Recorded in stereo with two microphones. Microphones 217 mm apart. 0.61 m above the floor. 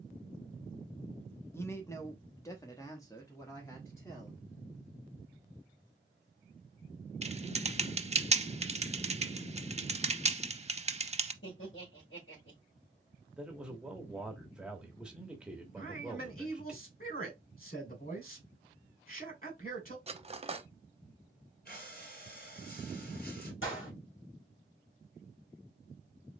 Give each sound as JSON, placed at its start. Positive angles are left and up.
{"t": 1.5, "sound": "a man speaking", "side_deg": 10, "distance_m": 0.9}
{"t": 7.2, "sound": "typing on a keyboard", "side_deg": -30, "distance_m": 0.5}
{"t": 11.4, "sound": "laughter", "side_deg": 70, "distance_m": 3.0}
{"t": 13.4, "sound": "a man speaking", "side_deg": -5, "distance_m": 1.2}
{"t": 15.8, "sound": "a man speaking", "side_deg": 45, "distance_m": 2.0}
{"t": 20.1, "sound": "cutlery clinking", "side_deg": -30, "distance_m": 0.5}
{"t": 21.6, "sound": "breathing", "side_deg": 50, "distance_m": 1.9}
{"t": 23.6, "sound": "a gunshot", "side_deg": 75, "distance_m": 3.0}